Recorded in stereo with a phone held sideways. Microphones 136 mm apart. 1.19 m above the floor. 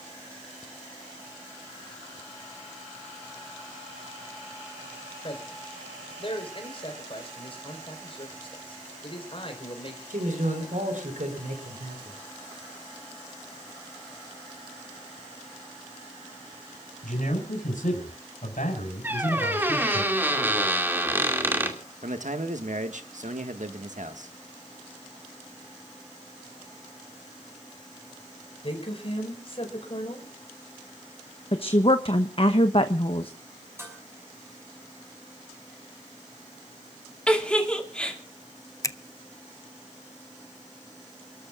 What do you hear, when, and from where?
5.2 s a man speaking: 45° left (ahead or behind), 4.5 m
10.1 s a man speaking: 80° right, 5 m
17.0 s a man speaking: 85° left, 5.5 m
19.0 s a squeak: 15° right (ahead or behind), 2.5 m
22.0 s a man speaking: 70° right (ahead or behind), 1.7 m
28.6 s a woman speaking: 45° left (ahead or behind), 5 m
31.5 s a woman speaking: 45° left (ahead or behind), 1.0 m
33.8 s dishes clattering: 20° right (ahead or behind), 6 m
37.3 s a giggle: 5° left (ahead or behind), 2.5 m
38.8 s a finger snap: 25° left (ahead or behind), 0.7 m